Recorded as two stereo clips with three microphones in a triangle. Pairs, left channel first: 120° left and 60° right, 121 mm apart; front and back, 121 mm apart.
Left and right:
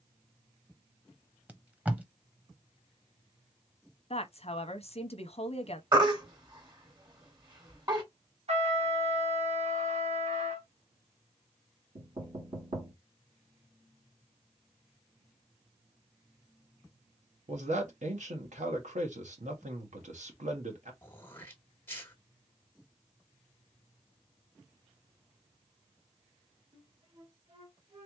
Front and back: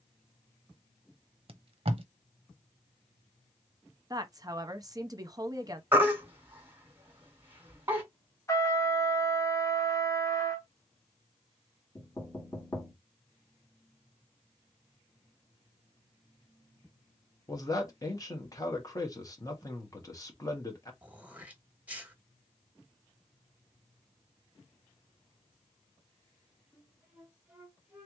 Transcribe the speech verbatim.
Facts, however, seem to be wholly against... Was that ancient Callicratus nothing but a splendid...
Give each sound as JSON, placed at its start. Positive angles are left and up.
{"t": 1.5, "sound": "tape being pulled", "azimuth_deg": -140, "distance_m": 0.7}
{"t": 4.1, "sound": "a woman speaking", "azimuth_deg": 130, "distance_m": 0.7}
{"t": 5.9, "sound": "a baby crying", "azimuth_deg": -110, "distance_m": 1.8}
{"t": 8.5, "sound": "a trumpet", "azimuth_deg": -60, "distance_m": 1.4}
{"t": 11.9, "sound": "knocking", "azimuth_deg": -60, "distance_m": 2.5}
{"t": 17.5, "sound": "a man speaking", "azimuth_deg": -60, "distance_m": 1.5}
{"t": 21.0, "sound": "throat clearing", "azimuth_deg": 135, "distance_m": 1.0}
{"t": 26.7, "sound": "a flute", "azimuth_deg": -105, "distance_m": 1.4}